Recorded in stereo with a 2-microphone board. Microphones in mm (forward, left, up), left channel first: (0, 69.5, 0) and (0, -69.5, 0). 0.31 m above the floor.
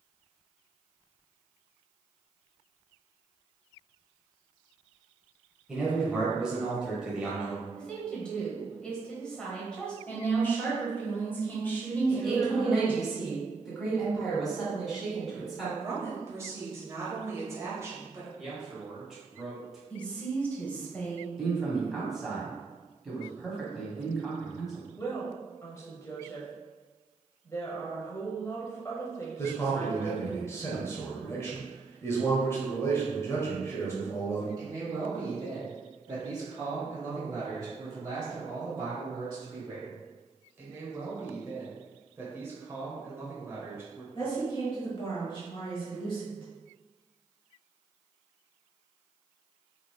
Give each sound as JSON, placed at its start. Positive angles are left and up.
{"t": 5.7, "sound": "a man speaking", "side_deg": -5, "distance_m": 1.1}
{"t": 7.8, "sound": "a woman speaking", "side_deg": 5, "distance_m": 1.2}
{"t": 10.1, "sound": "a woman speaking", "side_deg": 15, "distance_m": 1.3}
{"t": 12.1, "sound": "a woman speaking", "side_deg": 5, "distance_m": 1.8}
{"t": 15.8, "sound": "a woman speaking", "side_deg": -20, "distance_m": 1.3}
{"t": 18.4, "sound": "a man speaking", "side_deg": -5, "distance_m": 1.5}
{"t": 19.9, "sound": "a woman speaking", "side_deg": 10, "distance_m": 1.1}
{"t": 21.4, "sound": "a man speaking", "side_deg": -5, "distance_m": 1.6}
{"t": 25.0, "sound": "a woman speaking", "side_deg": 20, "distance_m": 1.0}
{"t": 29.4, "sound": "a man speaking", "side_deg": 20, "distance_m": 0.9}
{"t": 34.6, "sound": "a man speaking", "side_deg": -30, "distance_m": 1.4}
{"t": 40.6, "sound": "a man speaking", "side_deg": -20, "distance_m": 0.9}
{"t": 44.1, "sound": "a woman speaking", "side_deg": 40, "distance_m": 1.1}